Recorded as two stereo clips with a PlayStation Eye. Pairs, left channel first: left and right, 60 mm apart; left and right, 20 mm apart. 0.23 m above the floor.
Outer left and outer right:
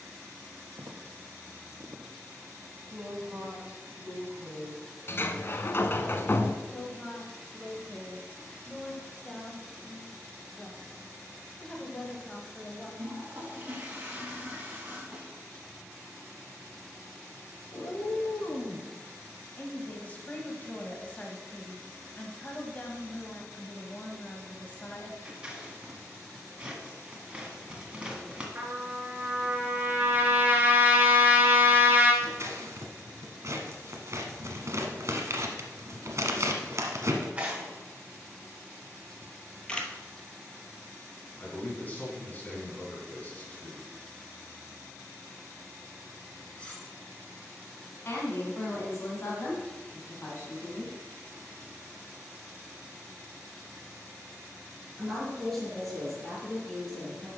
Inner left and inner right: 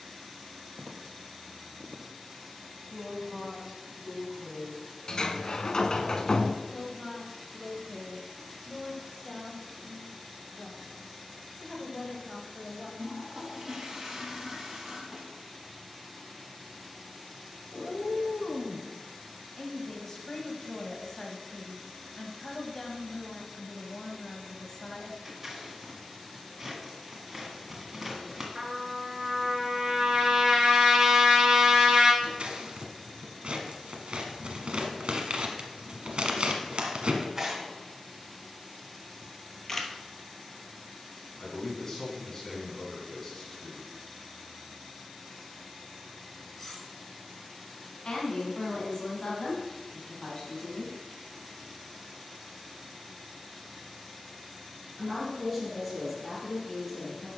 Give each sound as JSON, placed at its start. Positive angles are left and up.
{"t": 0.8, "sound": "footsteps", "side_deg": -70, "distance_m": 1.6}
{"t": 2.9, "sound": "a woman speaking", "side_deg": -20, "distance_m": 1.8}
{"t": 5.1, "sound": "a sliding door", "side_deg": 40, "distance_m": 0.5}
{"t": 6.7, "sound": "a woman speaking", "side_deg": 15, "distance_m": 1.2}
{"t": 13.0, "sound": "a toilet flushing", "side_deg": -30, "distance_m": 1.7}
{"t": 15.1, "sound": "a snare drum", "side_deg": -25, "distance_m": 1.5}
{"t": 17.7, "sound": "a cat meowing", "side_deg": 55, "distance_m": 2.5}
{"t": 19.6, "sound": "a woman speaking", "side_deg": 30, "distance_m": 1.4}
{"t": 25.2, "sound": "scissors", "side_deg": -20, "distance_m": 1.5}
{"t": 28.6, "sound": "a trumpet", "side_deg": -30, "distance_m": 1.3}
{"t": 32.2, "sound": "scissors", "side_deg": -55, "distance_m": 1.0}
{"t": 37.4, "sound": "tearing paper", "side_deg": -25, "distance_m": 1.5}
{"t": 39.2, "sound": "a camera shutter", "side_deg": 20, "distance_m": 1.0}
{"t": 41.4, "sound": "a man speaking", "side_deg": 25, "distance_m": 2.5}
{"t": 46.6, "sound": "cutlery clinking", "side_deg": 20, "distance_m": 1.7}
{"t": 48.0, "sound": "a woman speaking", "side_deg": 45, "distance_m": 1.9}
{"t": 55.0, "sound": "a woman speaking", "side_deg": 0, "distance_m": 3.5}